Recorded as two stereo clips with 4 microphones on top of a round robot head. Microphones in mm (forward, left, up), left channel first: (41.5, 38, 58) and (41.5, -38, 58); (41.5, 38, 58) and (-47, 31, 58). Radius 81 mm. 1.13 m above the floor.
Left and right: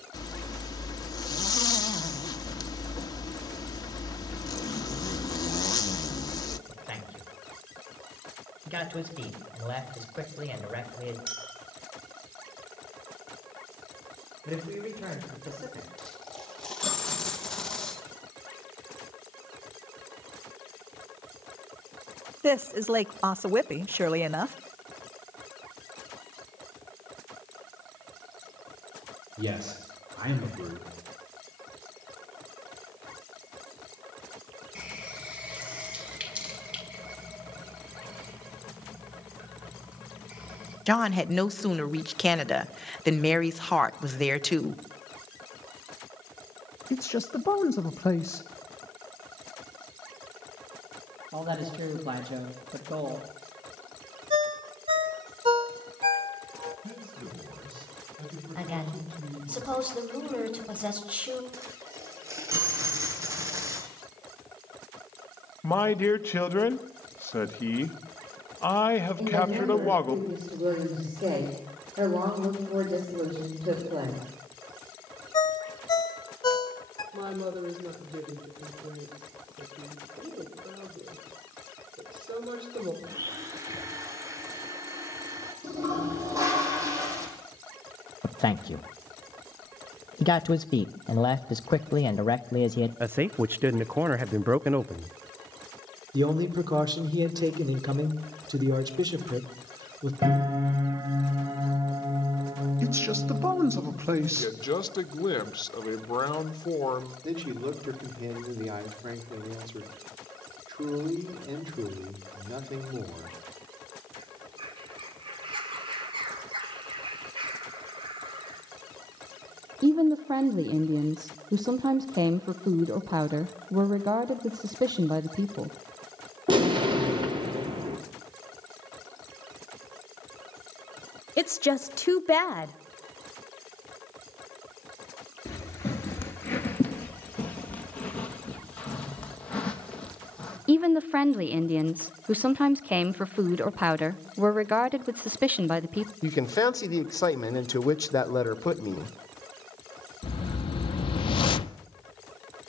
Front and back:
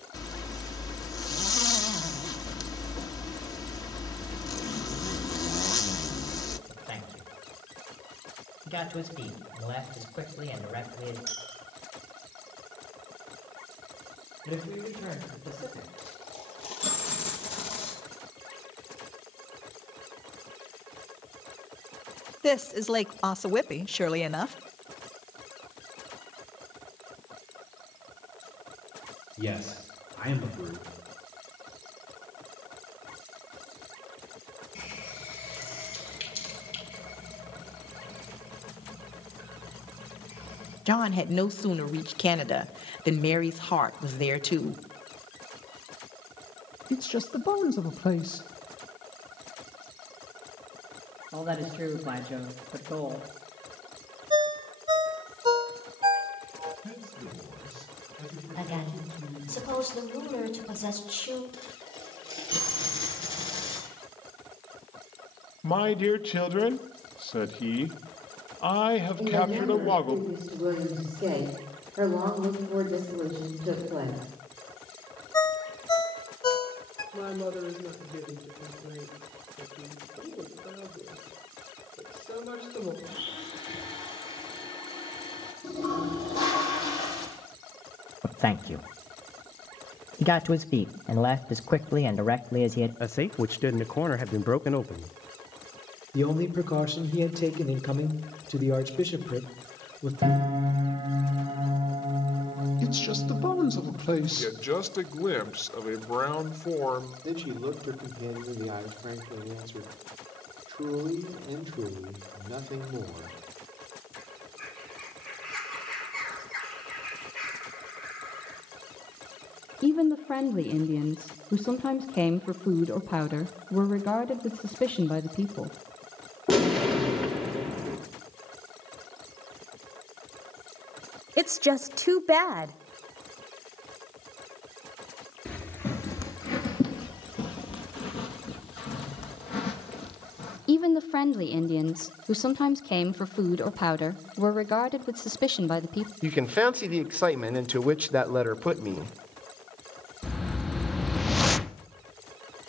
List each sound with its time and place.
0.1 s a zipper: 50° left, 1.5 m
6.7 s a man speaking: 20° right, 6 m
11.3 s a clink: 115° right, 5 m
14.4 s a man speaking: 35° right, 5.5 m
16.0 s a dropped coin: 10° left, 3.5 m
22.4 s a woman speaking: 80° right, 0.5 m
29.4 s a man speaking: 60° right, 3.5 m
34.8 s a running tap: 15° right, 7 m
40.9 s a woman speaking: straight ahead, 1.2 m
46.9 s a man speaking: 40° left, 1.0 m
51.3 s a man speaking: 100° right, 2.5 m
54.3 s a ringtone: 120° right, 1.5 m
56.8 s a man speaking: 85° right, 8 m
58.5 s a woman speaking: 15° right, 7.5 m
61.5 s a dropped coin: 40° right, 6.5 m
65.6 s a man speaking: 30° left, 1.4 m
69.2 s a woman speaking: 110° right, 5.5 m
75.3 s a ringtone: 50° left, 3 m
77.1 s a woman speaking: 75° right, 5 m
83.0 s a blender: 40° right, 5 m
85.6 s a toilet flushing: 40° right, 9.5 m
88.2 s a man speaking: 60° left, 0.8 m
93.0 s a man speaking: 40° right, 0.5 m
96.1 s a man speaking: 60° right, 3 m
100.2 s a piano: 130° right, 7 m
102.8 s a man speaking: 35° right, 2.5 m
104.3 s a man speaking: 60° left, 1.6 m
107.2 s a man speaking: 125° right, 2.5 m
114.1 s a bird: 80° right, 3 m
119.8 s a woman speaking: 70° right, 1.0 m
126.5 s an explosion: 85° right, 4 m
131.4 s a woman speaking: 135° left, 0.7 m
135.4 s footsteps: 75° left, 1.2 m; by 140.6 s 15° left, 3.5 m
140.7 s a woman speaking: 25° right, 0.8 m
146.2 s a man speaking: 115° left, 1.0 m
150.2 s a whoosh: 95° left, 0.6 m